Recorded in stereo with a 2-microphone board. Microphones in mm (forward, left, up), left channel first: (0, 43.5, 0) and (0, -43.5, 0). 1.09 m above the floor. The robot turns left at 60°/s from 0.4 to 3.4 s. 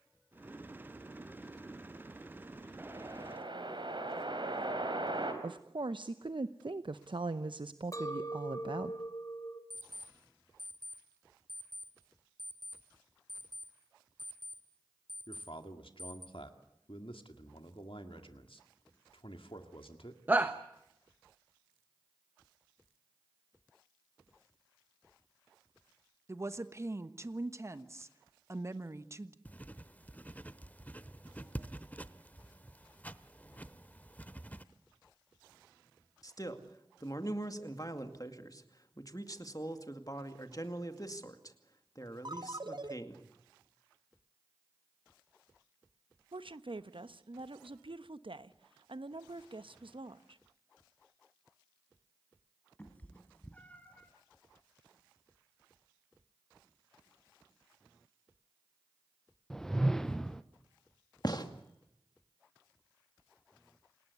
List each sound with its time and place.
2.8 s a whoosh: 20° right, 4 m; by 5.3 s 60° right, 4 m
5.4 s a woman speaking: 65° right (ahead or behind), 0.7 m
7.9 s a clink: 40° left (ahead or behind), 2.5 m
9.7 s an alarm clock: 75° left (ahead or behind), 2.5 m
15.3 s a man speaking: 80° left, 2.0 m
20.3 s a shout: 20° right (ahead or behind), 1.1 m
26.3 s a woman speaking: 30° right (ahead or behind), 1.3 m
29.4 s writing: 15° left (ahead or behind), 0.8 m
36.2 s a man speaking: 45° left (ahead or behind), 2 m
42.2 s a ringtone: 55° right (ahead or behind), 1.0 m
46.3 s a woman speaking: 75° right (ahead or behind), 1.0 m
52.8 s a cat meowing: 20° left (ahead or behind), 2 m
59.5 s a whoosh: 5° left (ahead or behind), 0.8 m
61.2 s a gunshot: 45° left (ahead or behind), 1.8 m